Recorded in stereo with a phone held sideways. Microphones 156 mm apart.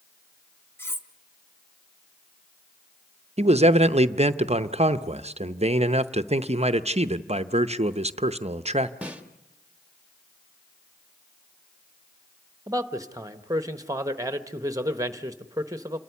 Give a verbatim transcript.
He was evidently bent upon conquest and vain enough to think he might achieve it by virtue of his personal attractiveness. About this time, Pershing's father added to his other ventures the purchase of a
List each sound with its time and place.
0.8 s cutlery clinking: 15° left (ahead or behind), 1.0 m
3.4 s a man speaking: 40° right (ahead or behind), 0.7 m
9.0 s a snare drum: 10° right (ahead or behind), 1.3 m
12.7 s a man speaking: 20° right (ahead or behind), 1.0 m